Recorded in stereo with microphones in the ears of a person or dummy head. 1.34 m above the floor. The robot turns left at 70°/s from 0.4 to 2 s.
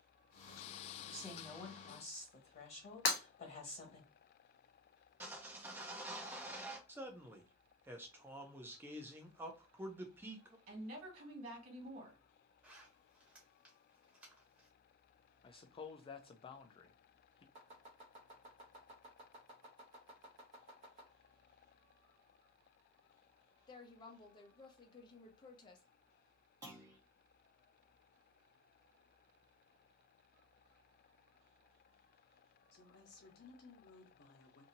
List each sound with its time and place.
1.1 s a woman speaking: 165° right, 1.3 m; by 4.0 s 130° left, 1.3 m
3.0 s breaking glass: 70° left (ahead or behind), 1.2 m
5.2 s sawing: 10° right (ahead or behind), 0.8 m
6.9 s a man speaking: 15° right (ahead or behind), 0.5 m
10.7 s a woman speaking: 45° right (ahead or behind), 1.6 m
12.6 s a zipper: 10° right (ahead or behind), 1.0 m
15.4 s a man speaking: 30° left (ahead or behind), 0.5 m
17.6 s chopping: 35° right (ahead or behind), 0.8 m
23.7 s a woman speaking: 30° left (ahead or behind), 0.8 m
26.6 s a clunk: 20° right (ahead or behind), 1.0 m
32.7 s a woman speaking: 60° left (ahead or behind), 1.0 m